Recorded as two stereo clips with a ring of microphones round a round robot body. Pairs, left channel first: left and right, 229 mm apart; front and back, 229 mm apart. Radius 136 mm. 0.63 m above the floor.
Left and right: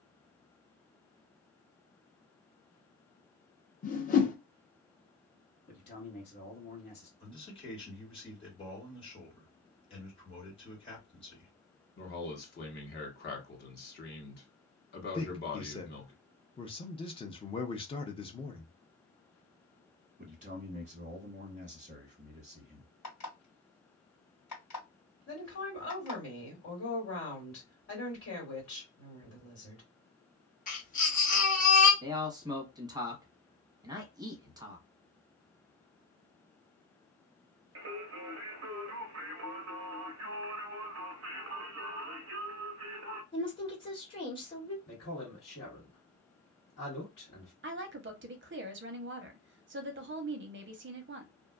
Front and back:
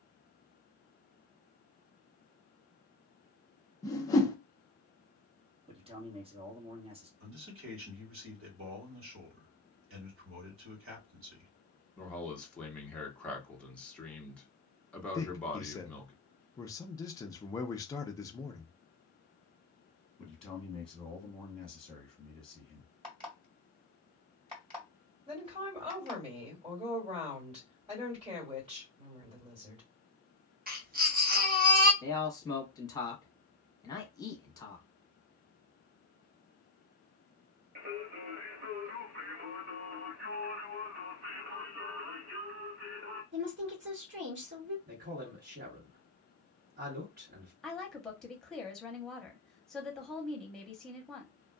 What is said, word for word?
But Tommy makes it all the more necessary. On this occasion, he received a ball in the shoulder and was promoted to a captaincy. Norhala's flaming hair crackled and streamed about Think, her body of milk. We're some distance from where we started this morning. What you tell me makes it all the more necessary for me to see him. Then climb over me, or go around. I don't care which, murmured the lizard. They all smoked and talked, and I eat and talk. They must think it's so strange, so rude. They call him Sharon. I looked and... I like a book to be clear as running water, so that the whole meaning may be seen at once.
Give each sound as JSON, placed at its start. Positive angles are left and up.
{"t": 3.8, "sound": "a whoosh", "azimuth_deg": 65, "distance_m": 0.7}
{"t": 5.7, "sound": "a man speaking", "azimuth_deg": 120, "distance_m": 1.4}
{"t": 7.2, "sound": "a man speaking", "azimuth_deg": 160, "distance_m": 1.5}
{"t": 12.0, "sound": "a man speaking", "azimuth_deg": 85, "distance_m": 1.0}
{"t": 15.1, "sound": "a man speaking", "azimuth_deg": 55, "distance_m": 0.5}
{"t": 20.2, "sound": "a man speaking", "azimuth_deg": -85, "distance_m": 1.1}
{"t": 23.0, "sound": "an alarm clock", "azimuth_deg": 110, "distance_m": 1.8}
{"t": 25.3, "sound": "a woman speaking", "azimuth_deg": 115, "distance_m": 2.0}
{"t": 30.7, "sound": "a baby crying", "azimuth_deg": 135, "distance_m": 1.0}
{"t": 32.0, "sound": "a man speaking", "azimuth_deg": -45, "distance_m": 1.1}
{"t": 37.8, "sound": "singing", "azimuth_deg": -125, "distance_m": 0.5}
{"t": 43.3, "sound": "a woman speaking", "azimuth_deg": 155, "distance_m": 1.8}
{"t": 44.9, "sound": "a man speaking", "azimuth_deg": 135, "distance_m": 1.5}
{"t": 47.6, "sound": "a woman speaking", "azimuth_deg": -85, "distance_m": 0.8}